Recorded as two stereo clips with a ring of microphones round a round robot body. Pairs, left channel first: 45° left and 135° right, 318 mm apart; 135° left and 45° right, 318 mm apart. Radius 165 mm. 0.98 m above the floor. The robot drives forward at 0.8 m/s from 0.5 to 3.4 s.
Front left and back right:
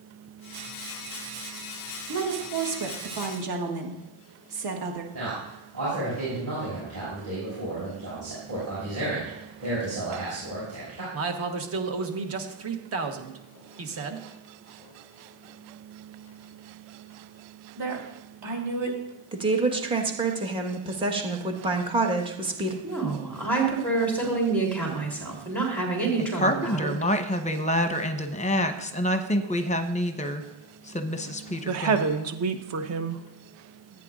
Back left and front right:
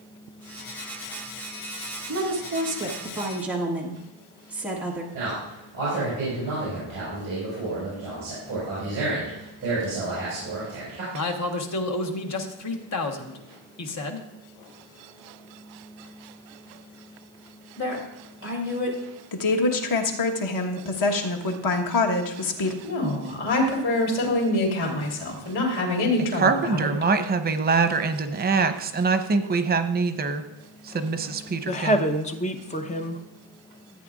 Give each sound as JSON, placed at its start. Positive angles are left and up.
{"t": 2.1, "sound": "a woman speaking", "azimuth_deg": -90, "distance_m": 1.2}
{"t": 5.1, "sound": "a man speaking", "azimuth_deg": -100, "distance_m": 6.0}
{"t": 11.1, "sound": "a man speaking", "azimuth_deg": 175, "distance_m": 1.2}
{"t": 17.8, "sound": "a woman speaking", "azimuth_deg": -175, "distance_m": 3.0}
{"t": 19.3, "sound": "a woman speaking", "azimuth_deg": 150, "distance_m": 1.3}
{"t": 22.8, "sound": "a woman speaking", "azimuth_deg": 130, "distance_m": 3.0}
{"t": 26.2, "sound": "a woman speaking", "azimuth_deg": -10, "distance_m": 0.7}
{"t": 31.7, "sound": "a woman speaking", "azimuth_deg": -160, "distance_m": 0.8}